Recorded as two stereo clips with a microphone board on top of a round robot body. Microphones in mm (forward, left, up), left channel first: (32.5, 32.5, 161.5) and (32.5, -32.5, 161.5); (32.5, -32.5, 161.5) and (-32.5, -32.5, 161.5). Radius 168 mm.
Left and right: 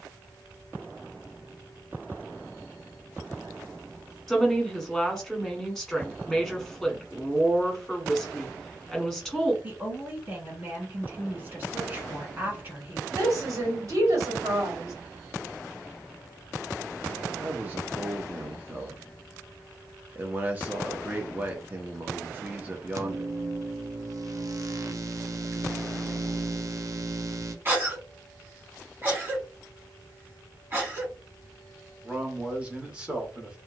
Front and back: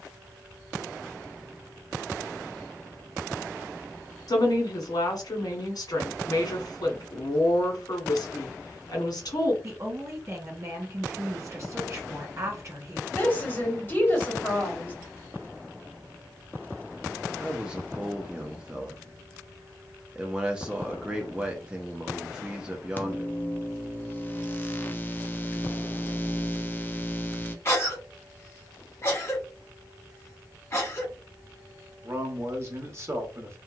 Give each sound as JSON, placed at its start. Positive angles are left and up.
{"t": 4.3, "sound": "a woman speaking", "azimuth_deg": 0, "distance_m": 1.6}
{"t": 9.6, "sound": "a woman speaking", "azimuth_deg": -145, "distance_m": 1.9}
{"t": 13.1, "sound": "a woman speaking", "azimuth_deg": -55, "distance_m": 2.0}
{"t": 17.4, "sound": "a man speaking", "azimuth_deg": -120, "distance_m": 0.8}
{"t": 23.0, "sound": "a microwave", "azimuth_deg": -60, "distance_m": 0.7}
{"t": 27.6, "sound": "a cough", "azimuth_deg": -40, "distance_m": 2.0}
{"t": 32.0, "sound": "a man speaking", "azimuth_deg": -155, "distance_m": 1.3}